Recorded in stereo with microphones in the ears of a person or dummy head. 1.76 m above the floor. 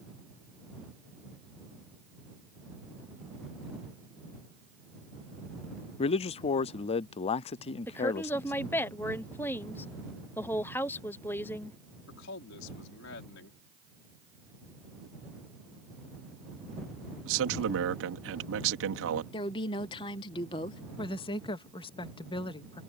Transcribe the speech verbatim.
Religious wars had led to laxity and carelessness. The curtains of my bed were in flames. The whole house was blazing. Her coldness was maddening. Central American and Mexican colony. There would be no time to do both? For the sake of respectability,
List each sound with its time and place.
6.0 s a man speaking: 35° left (ahead or behind)
7.9 s a woman speaking: 15° left (ahead or behind)
12.1 s a man speaking: 80° left
17.2 s a man speaking: 75° right (ahead or behind)
19.3 s a woman speaking: 30° left (ahead or behind)
21.0 s a woman speaking: 30° left (ahead or behind)